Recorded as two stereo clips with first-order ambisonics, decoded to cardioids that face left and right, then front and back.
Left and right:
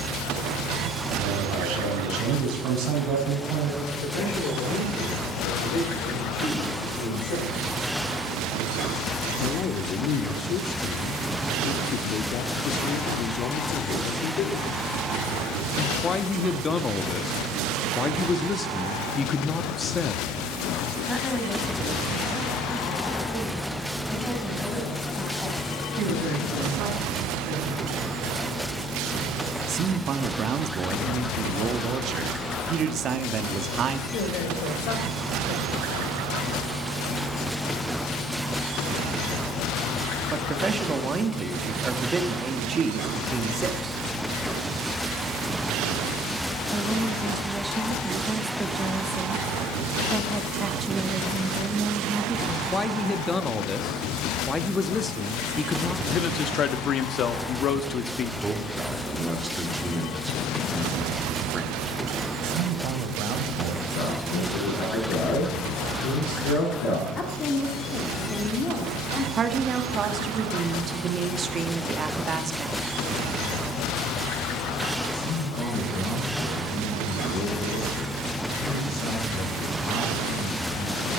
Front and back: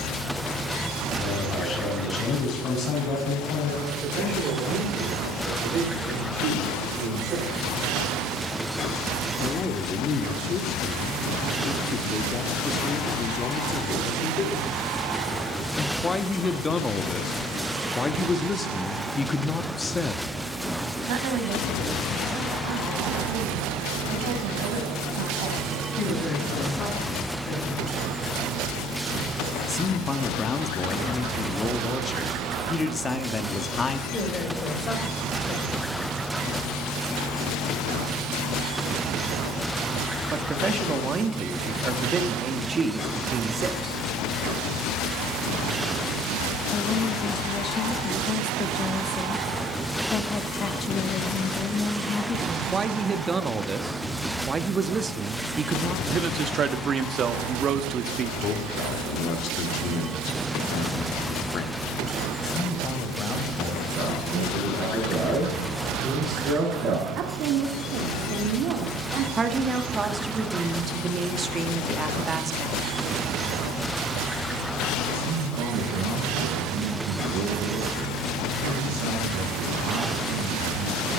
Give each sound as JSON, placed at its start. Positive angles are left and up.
{"t": 1.2, "sound": "a man speaking", "azimuth_deg": -50, "distance_m": 5.5}
{"t": 3.8, "sound": "a man speaking", "azimuth_deg": 100, "distance_m": 9.0}
{"t": 9.4, "sound": "a man speaking", "azimuth_deg": 60, "distance_m": 1.2}
{"t": 15.8, "sound": "a man speaking", "azimuth_deg": 50, "distance_m": 0.7}
{"t": 21.1, "sound": "a woman speaking", "azimuth_deg": 170, "distance_m": 3.5}
{"t": 26.0, "sound": "a woman speaking", "azimuth_deg": -50, "distance_m": 6.0}
{"t": 29.7, "sound": "a man speaking", "azimuth_deg": -60, "distance_m": 0.9}
{"t": 34.1, "sound": "a woman speaking", "azimuth_deg": 60, "distance_m": 3.0}
{"t": 40.3, "sound": "a man speaking", "azimuth_deg": -140, "distance_m": 1.0}
{"t": 46.7, "sound": "a woman speaking", "azimuth_deg": -20, "distance_m": 0.7}
{"t": 52.5, "sound": "a man speaking", "azimuth_deg": 135, "distance_m": 0.7}
{"t": 56.1, "sound": "a man speaking", "azimuth_deg": 125, "distance_m": 0.8}
{"t": 58.4, "sound": "a man speaking", "azimuth_deg": -10, "distance_m": 1.6}
{"t": 62.4, "sound": "a man speaking", "azimuth_deg": -60, "distance_m": 2.5}
{"t": 64.0, "sound": "a man speaking", "azimuth_deg": 105, "distance_m": 8.0}
{"t": 67.2, "sound": "a woman speaking", "azimuth_deg": 145, "distance_m": 1.7}
{"t": 69.3, "sound": "a woman speaking", "azimuth_deg": -120, "distance_m": 1.2}
{"t": 75.1, "sound": "a man speaking", "azimuth_deg": 140, "distance_m": 7.0}